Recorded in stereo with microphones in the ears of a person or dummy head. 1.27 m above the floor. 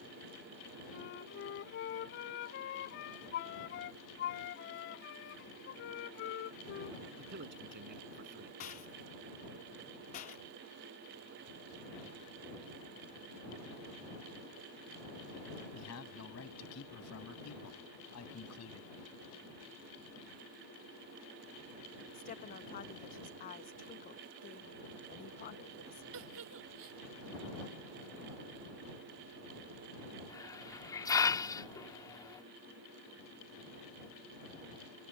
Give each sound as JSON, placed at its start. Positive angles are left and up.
{"t": 0.9, "sound": "a flute", "side_deg": 45}
{"t": 7.2, "sound": "a man speaking", "side_deg": -55}
{"t": 8.6, "sound": "a rattle", "side_deg": 45}
{"t": 15.7, "sound": "a man speaking", "side_deg": 90}
{"t": 22.1, "sound": "a woman speaking", "side_deg": 45}
{"t": 26.1, "sound": "a giggle", "side_deg": -65}
{"t": 30.3, "sound": "a hiss", "side_deg": 20}